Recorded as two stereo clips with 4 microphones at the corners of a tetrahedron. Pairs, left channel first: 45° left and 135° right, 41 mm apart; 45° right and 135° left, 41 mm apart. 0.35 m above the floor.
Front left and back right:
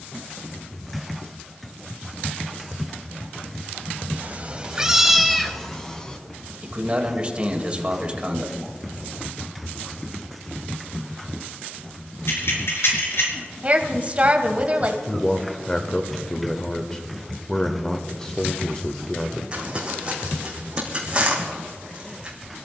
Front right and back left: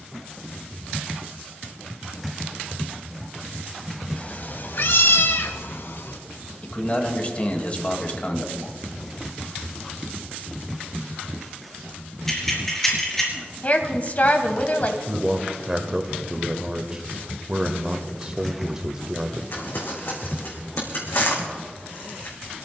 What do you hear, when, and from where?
4.2 s a cat meowing: 95° right, 0.9 m; by 6.2 s 25° right, 1.6 m
6.6 s a man speaking: 85° right, 1.9 m
12.3 s keys jangling: 35° left, 4.5 m
13.6 s a woman speaking: 85° right, 1.7 m
15.1 s a man speaking: 95° left, 0.9 m
19.5 s crumpling: 75° right, 4 m